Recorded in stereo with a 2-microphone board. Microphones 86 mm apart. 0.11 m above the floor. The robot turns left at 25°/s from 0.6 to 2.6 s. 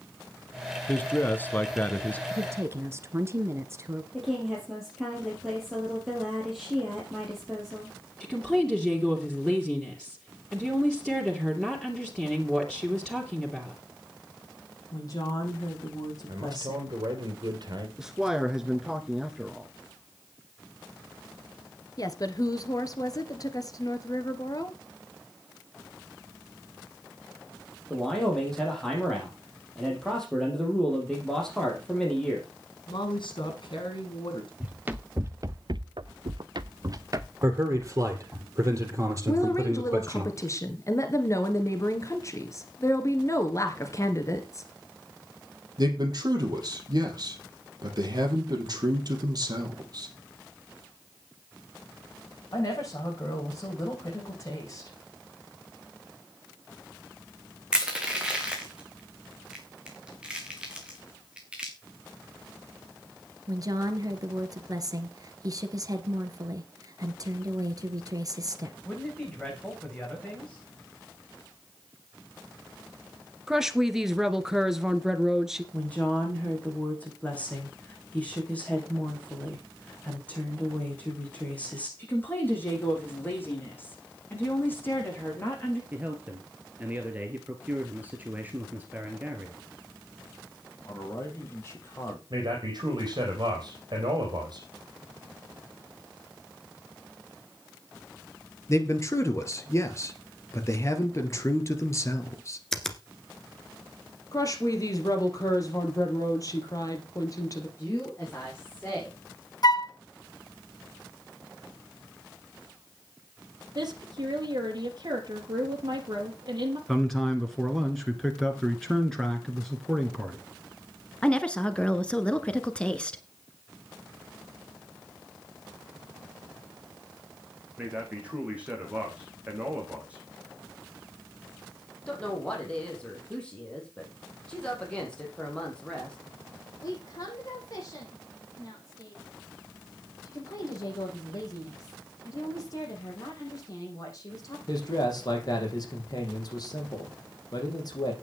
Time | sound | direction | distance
0.9 | a man speaking | 20° left (ahead or behind) | 1.1 m
2.3 | a woman speaking | 30° right (ahead or behind) | 1.2 m
4.1 | a woman speaking | centre (ahead or behind) | 4 m
8.2 | a woman speaking | 5° left (ahead or behind) | 2.5 m
14.9 | a woman speaking | 45° left (ahead or behind) | 5.5 m
16.3 | a man speaking | 55° right (ahead or behind) | 3 m
18.0 | a man speaking | 5° right (ahead or behind) | 1.4 m
22.0 | a woman speaking | 45° left (ahead or behind) | 1.7 m
27.9 | a man speaking | 5° left (ahead or behind) | 4.5 m
32.9 | a woman speaking | 70° left (ahead or behind) | 4.5 m
34.6 | running footsteps | 15° right (ahead or behind) | 1.2 m
37.4 | a man speaking | 35° right (ahead or behind) | 2.5 m
39.2 | a woman speaking | 35° left (ahead or behind) | 1.6 m
45.8 | a man speaking | 50° right (ahead or behind) | 3 m
52.5 | a woman speaking | 40° left (ahead or behind) | 7 m
57.7 | crushing | 10° right (ahead or behind) | 3 m
63.5 | a woman speaking | 45° right (ahead or behind) | 1.8 m
68.8 | a man speaking | 15° left (ahead or behind) | 8 m
73.5 | a woman speaking | 5° right (ahead or behind) | 1.3 m
75.7 | a woman speaking | 15° left (ahead or behind) | 7 m
82.0 | a woman speaking | 25° left (ahead or behind) | 7 m
85.9 | a man speaking | 20° right (ahead or behind) | 1.6 m
90.8 | a man speaking | 35° left (ahead or behind) | 3.5 m
92.3 | a man speaking | 55° right (ahead or behind) | 5 m
98.7 | a man speaking | 35° left (ahead or behind) | 2.5 m
102.7 | a finger snap | 5° left (ahead or behind) | 1.6 m
104.3 | a woman speaking | 45° left (ahead or behind) | 3 m
107.8 | a woman speaking | 25° left (ahead or behind) | 5 m
109.6 | a flute | 50° left (ahead or behind) | 0.9 m
113.8 | a woman speaking | 55° right (ahead or behind) | 3 m
116.9 | a man speaking | 5° left (ahead or behind) | 1.7 m
121.2 | a woman speaking | 10° left (ahead or behind) | 1.1 m
127.8 | a man speaking | 15° right (ahead or behind) | 6 m
132.1 | a woman speaking | 10° left (ahead or behind) | 3.5 m
136.8 | a woman speaking | 45° left (ahead or behind) | 5.5 m
140.2 | a woman speaking | 45° left (ahead or behind) | 6 m
144.7 | a man speaking | 50° left (ahead or behind) | 4.5 m